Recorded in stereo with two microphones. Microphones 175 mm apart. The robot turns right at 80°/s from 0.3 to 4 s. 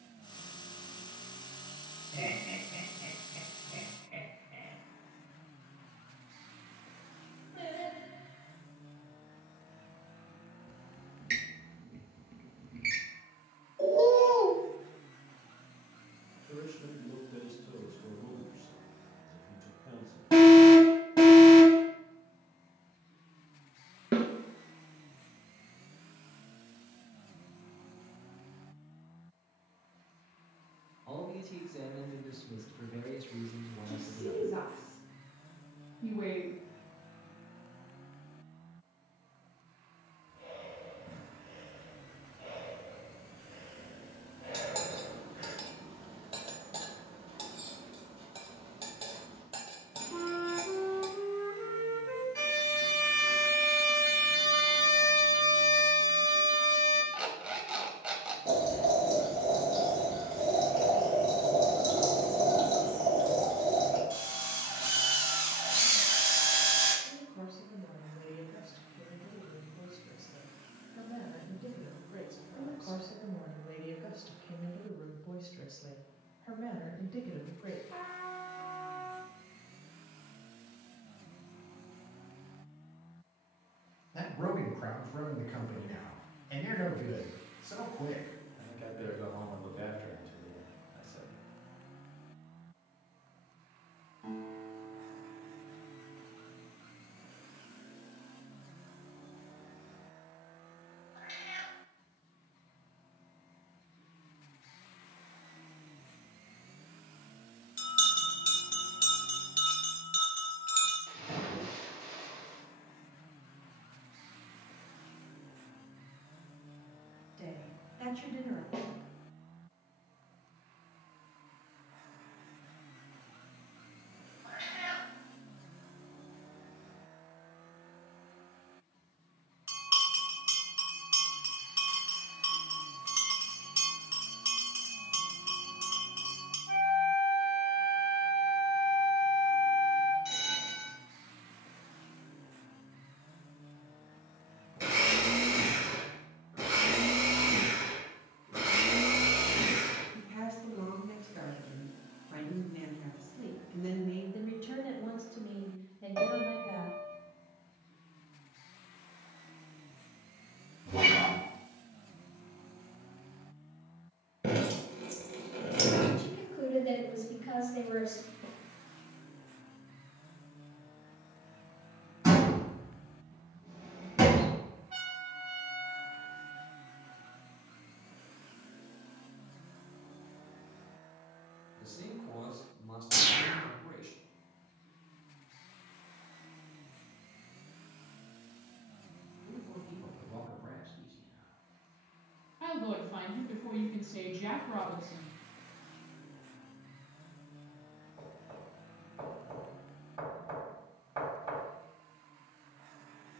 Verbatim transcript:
Kirschner looked at his toes for a moment or so, as if he took counsel. All of these he examined and dismissed for various reasons, one He after the other. sees us. You wait. In the course of the morning Lady Augusta came into the room boisterously, her manner indicative of great surprise. In the course of the morning Lady Augusta came into the room boisterously, her manner indicative of great... That Brogan crowd's running the company now, and they're no good. So quick. I think I'd better go home and look after Angelina, I said. Day. That's your dinner up. He passed along next garden, finding the man half asleep, and then made... Then return at once to me, and get on my back. She concluded that it was because they were... The same cause must have been operational. Three or four people could walk abreast easy enough. I'll go and find him before you can say Jack Robinson.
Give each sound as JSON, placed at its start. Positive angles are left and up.
{"t": 2.1, "sound": "laughter", "side_deg": 25, "distance_m": 1.5}
{"t": 7.5, "sound": "singing", "side_deg": 45, "distance_m": 1.0}
{"t": 10.7, "sound": "a squeak", "side_deg": -80, "distance_m": 0.9}
{"t": 13.8, "sound": "a bird", "side_deg": -15, "distance_m": 0.7}
{"t": 16.5, "sound": "a man speaking", "side_deg": -20, "distance_m": 1.0}
{"t": 20.3, "sound": "an alarm", "side_deg": 25, "distance_m": 1.2}
{"t": 24.1, "sound": "a snare drum", "side_deg": -75, "distance_m": 0.9}
{"t": 31.1, "sound": "a man speaking", "side_deg": 0, "distance_m": 1.7}
{"t": 33.9, "sound": "a woman speaking", "side_deg": 35, "distance_m": 1.4}
{"t": 40.3, "sound": "breathing", "side_deg": 65, "distance_m": 2.0}
{"t": 44.5, "sound": "cutlery clinking", "side_deg": -35, "distance_m": 0.7}
{"t": 50.1, "sound": "a flute", "side_deg": -10, "distance_m": 0.7}
{"t": 52.4, "sound": "a violin", "side_deg": 15, "distance_m": 0.7}
{"t": 57.1, "sound": "an alarm clock", "side_deg": -5, "distance_m": 0.6}
{"t": 58.5, "sound": "boiling", "side_deg": -55, "distance_m": 1.6}
{"t": 64.1, "sound": "a drill", "side_deg": -30, "distance_m": 1.7}
{"t": 67.0, "sound": "a woman speaking", "side_deg": -30, "distance_m": 2.5}
{"t": 72.5, "sound": "a woman speaking", "side_deg": 25, "distance_m": 1.1}
{"t": 77.9, "sound": "a trumpet", "side_deg": 5, "distance_m": 1.1}
{"t": 84.1, "sound": "a man speaking", "side_deg": 20, "distance_m": 1.3}
{"t": 88.6, "sound": "a man speaking", "side_deg": -35, "distance_m": 1.2}
{"t": 94.2, "sound": "a guitar", "side_deg": -45, "distance_m": 2.5}
{"t": 101.2, "sound": "a cat meowing", "side_deg": 75, "distance_m": 0.6}
{"t": 107.8, "sound": "a bell", "side_deg": 50, "distance_m": 0.7}
{"t": 111.1, "sound": "a splash", "side_deg": -50, "distance_m": 2.0}
{"t": 117.4, "sound": "a woman speaking", "side_deg": -50, "distance_m": 1.9}
{"t": 118.7, "sound": "a snare drum", "side_deg": 0, "distance_m": 1.9}
{"t": 124.4, "sound": "a cat meowing", "side_deg": -45, "distance_m": 2.5}
{"t": 129.7, "sound": "a bell", "side_deg": -15, "distance_m": 0.8}
{"t": 136.7, "sound": "a flute", "side_deg": 70, "distance_m": 0.5}
{"t": 140.2, "sound": "a bell", "side_deg": -5, "distance_m": 1.3}
{"t": 144.8, "sound": "a blender", "side_deg": -20, "distance_m": 2.0}
{"t": 150.1, "sound": "a woman speaking", "side_deg": -35, "distance_m": 2.0}
{"t": 154.3, "sound": "a woman speaking", "side_deg": 15, "distance_m": 1.1}
{"t": 156.2, "sound": "a piano", "side_deg": -15, "distance_m": 1.2}
{"t": 160.9, "sound": "a guitar", "side_deg": -35, "distance_m": 2.5}
{"t": 164.4, "sound": "dripping", "side_deg": -70, "distance_m": 1.6}
{"t": 166.2, "sound": "a woman speaking", "side_deg": 35, "distance_m": 1.1}
{"t": 168.4, "sound": "a snare drum", "side_deg": -70, "distance_m": 1.2}
{"t": 172.2, "sound": "a door slam", "side_deg": -20, "distance_m": 2.0}
{"t": 174.9, "sound": "a trumpet", "side_deg": -45, "distance_m": 1.4}
{"t": 181.8, "sound": "a man speaking", "side_deg": 25, "distance_m": 1.5}
{"t": 183.1, "sound": "a whoosh", "side_deg": 0, "distance_m": 1.4}
{"t": 189.4, "sound": "a man speaking", "side_deg": -15, "distance_m": 1.4}
{"t": 192.6, "sound": "a woman speaking", "side_deg": 40, "distance_m": 1.7}
{"t": 198.2, "sound": "knocking", "side_deg": -30, "distance_m": 1.5}